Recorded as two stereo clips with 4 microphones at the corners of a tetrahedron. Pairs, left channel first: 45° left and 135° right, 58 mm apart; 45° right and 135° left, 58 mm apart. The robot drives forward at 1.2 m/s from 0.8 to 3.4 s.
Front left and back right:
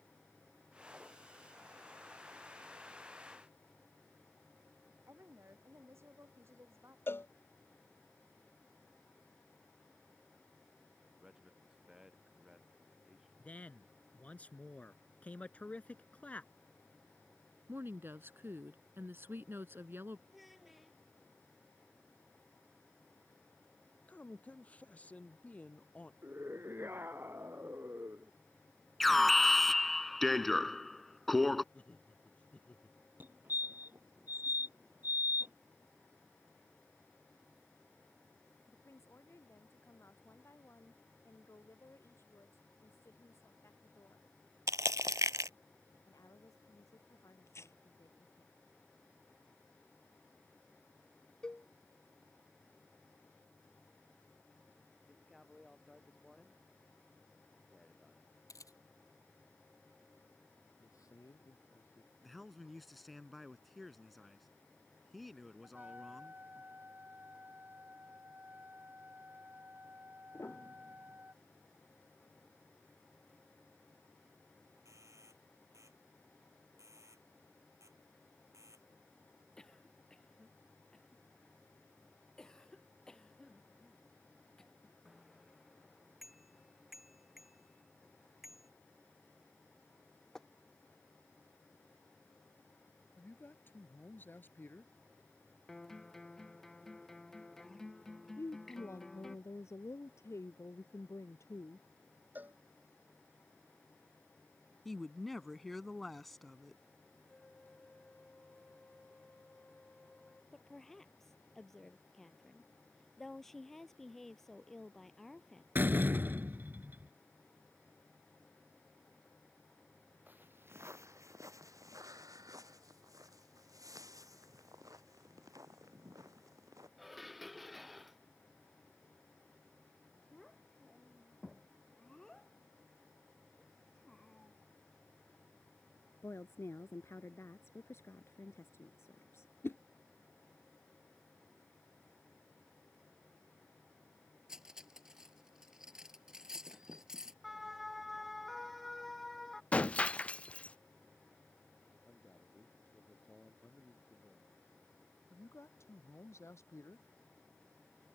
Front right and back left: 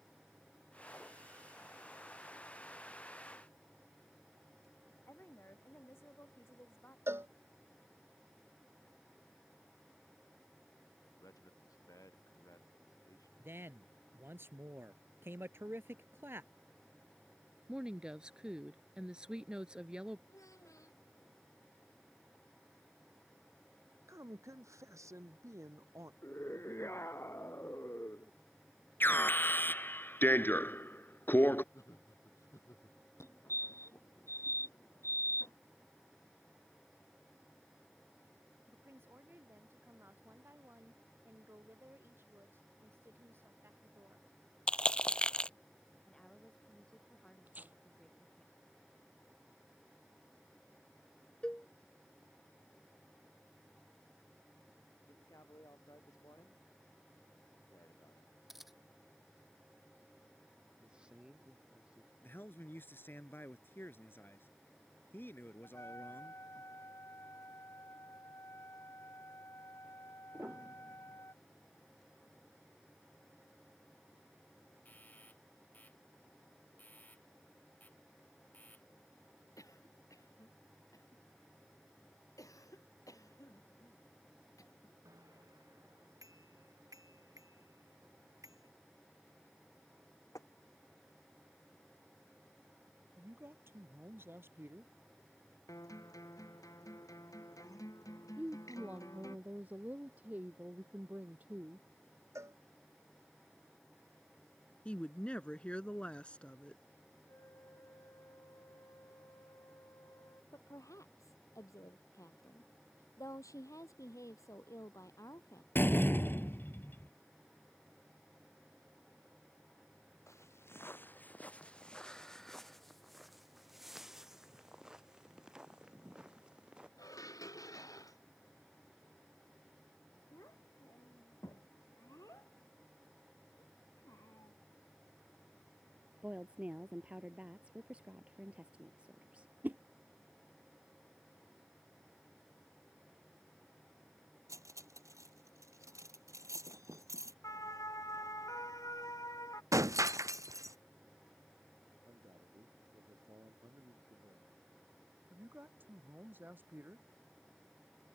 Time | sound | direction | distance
5.1 | a woman speaking | 90° right | ?
7.1 | a cowbell | 90° left | ?
11.2 | a man speaking | 55° right | ?
13.4 | a man speaking | 105° left | ?
17.7 | a woman speaking | 160° right | ?
20.3 | a child speaking | 45° right | ?
24.1 | a woman speaking | 110° left | ?
26.2 | a scream | 85° right | ?
29.0 | an alarm | 40° right | ?
31.7 | laughter | 20° right | ?
33.2 | a fire alarm | 80° right | ?
38.7 | a woman speaking | 85° left | ?
44.7 | crushing | 120° right | ?
46.1 | a woman speaking | 30° left | ?
47.5 | tearing paper | 75° left | ?
51.4 | a cowbell | 5° right | ?
55.1 | a man speaking | 40° right | ?
58.5 | a camera shutter | 50° left | ?
60.8 | a man speaking | 60° left | ?
62.2 | a man speaking | 45° right | ?
65.6 | a trumpet | 80° right | ?
70.3 | a piano | 85° left | ?
74.8 | a doorbell | 105° right | ?
79.6 | a cough | 35° right | ?
85.0 | a bicycle bell | 140° left | ?
90.3 | tapping | 35° right | ?
93.2 | a man speaking | 95° left | ?
95.7 | a guitar | 40° right | ?
98.4 | a woman speaking | 75° left | ?
102.3 | a cowbell | 165° left | ?
104.8 | a woman speaking | 35° right | ?
107.3 | a flute | 25° right | ?
110.5 | a woman speaking | 40° right | ?
115.8 | a door slam | 90° right | ?
120.3 | footsteps | 80° right | ?
127.0 | dishes clattering | 45° right | ?
130.3 | a child speaking | 35° right | ?
136.2 | a woman speaking | 70° left | ?
139.6 | a whoosh | 85° left | ?
144.5 | cutlery clinking | 145° left | ?
147.4 | a siren | 50° right | ?
149.7 | breaking glass | 115° left | ?
152.1 | a man speaking | 120° left | ?
155.3 | a man speaking | 80° left | ?